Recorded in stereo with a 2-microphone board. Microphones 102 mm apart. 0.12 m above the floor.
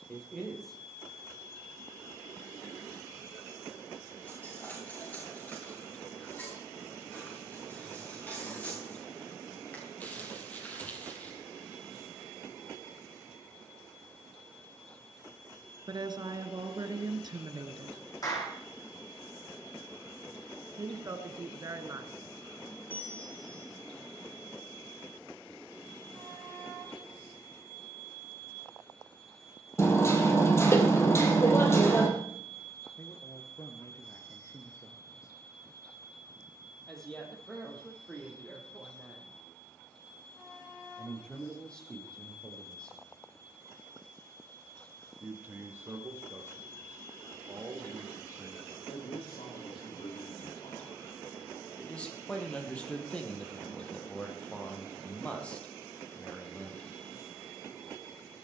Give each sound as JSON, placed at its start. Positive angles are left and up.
{"t": 0.1, "sound": "a man speaking", "side_deg": 5, "distance_m": 3.5}
{"t": 4.2, "sound": "a dropped coin", "side_deg": 15, "distance_m": 8.5}
{"t": 10.0, "sound": "crumpling", "side_deg": 15, "distance_m": 4.0}
{"t": 15.9, "sound": "a woman speaking", "side_deg": -40, "distance_m": 1.8}
{"t": 18.2, "sound": "a clap", "side_deg": 35, "distance_m": 6.0}
{"t": 20.8, "sound": "a woman speaking", "side_deg": -35, "distance_m": 1.9}
{"t": 22.9, "sound": "a bell", "side_deg": 55, "distance_m": 3.5}
{"t": 29.8, "sound": "hammering", "side_deg": 25, "distance_m": 2.5}
{"t": 33.0, "sound": "a man speaking", "side_deg": 30, "distance_m": 2.5}
{"t": 36.9, "sound": "a woman speaking", "side_deg": 5, "distance_m": 4.5}
{"t": 41.0, "sound": "a man speaking", "side_deg": 10, "distance_m": 5.0}
{"t": 45.2, "sound": "a man speaking", "side_deg": -20, "distance_m": 4.0}
{"t": 48.9, "sound": "a man speaking", "side_deg": 80, "distance_m": 7.5}
{"t": 51.8, "sound": "a man speaking", "side_deg": 10, "distance_m": 4.0}